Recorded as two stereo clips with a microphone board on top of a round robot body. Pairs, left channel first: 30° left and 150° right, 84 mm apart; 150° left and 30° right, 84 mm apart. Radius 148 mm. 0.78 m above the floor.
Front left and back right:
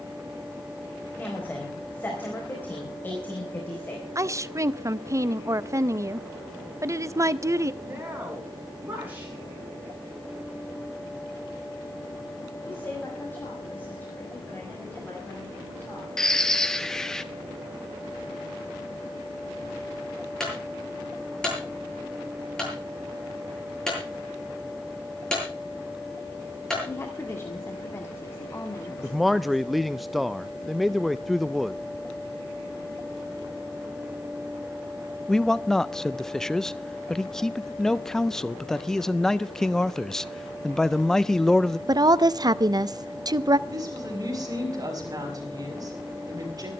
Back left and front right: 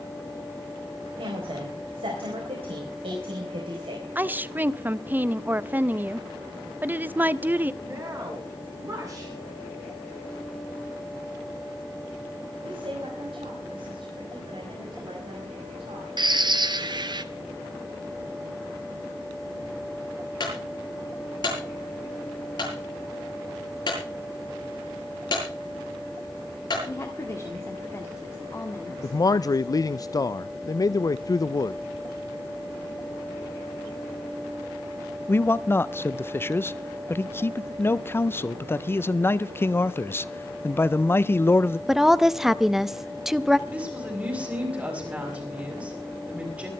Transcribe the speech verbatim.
Hamilton, September fifteenth, eighteen fifty-six. I shrink from paining or offending you, but it is my duty. Now, rush! You say let her talk, Missus Griffin, and let her talk. We had provisions and preventatives in all manners. With Marjorie leading star, they made their way through the woods. We wot not, said the fishers, but he keepeth no counsel but that he is a knight of King Arthur's, and by the mighty lord of the... But all this happiness, too bright... This was a new scene to us mountain youths, the majestic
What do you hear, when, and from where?
1.2 s a woman speaking: 40° right, 3.5 m
4.2 s a woman speaking: 100° right, 0.7 m
7.8 s a woman speaking: 80° right, 8.5 m
12.6 s a woman speaking: 35° right, 6.5 m
16.2 s a bird: 55° right, 1.3 m
20.4 s a clunk: 115° left, 9.5 m
26.9 s a woman speaking: 90° left, 1.8 m
29.0 s a man speaking: 120° left, 0.6 m
35.3 s a man speaking: 110° left, 0.7 m
41.9 s a woman speaking: 115° right, 0.7 m
43.7 s a woman speaking: 105° right, 6.5 m